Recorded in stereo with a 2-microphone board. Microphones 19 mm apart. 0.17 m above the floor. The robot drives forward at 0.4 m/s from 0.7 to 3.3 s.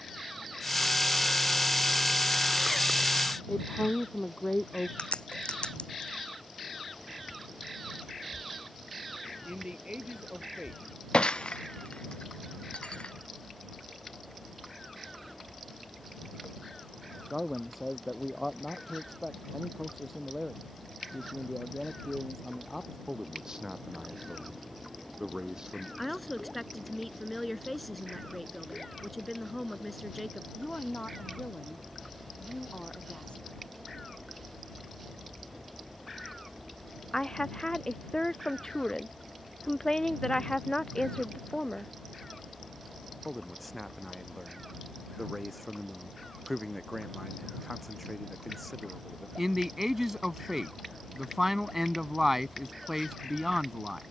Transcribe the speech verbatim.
It hung from a great oak. In the ages of faith, Darwin says that we ought not to expect any closer similarity between the organic beings on the opposite. Colin would snap an eye at Chloe. The rays from... I also expected to meet familiar faces in that great building, which had been the home of Mister Jacob. You are not a villain. You are a dastard. I have had a third from Turin, complaining that I have not answered the former. Colin would snap an eye at Learn. The rays from the moon, proving that Grantline had concentrated a considerable... In the ages of faith, the final end of life is placed beyond life.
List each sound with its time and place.
3.5 s a woman speaking: 70° left (ahead or behind)
5.0 s a crack: 75° left (ahead or behind)
9.4 s a man speaking: 70° right (ahead or behind)
11.1 s breaking glass: 80° left
17.3 s a man speaking: centre (ahead or behind)
23.1 s a man speaking: 45° right (ahead or behind)
26.0 s a woman speaking: 5° left (ahead or behind)
30.6 s a woman speaking: 80° left
37.1 s a woman speaking: 40° left (ahead or behind)
43.2 s a man speaking: centre (ahead or behind)
49.4 s a man speaking: 25° right (ahead or behind)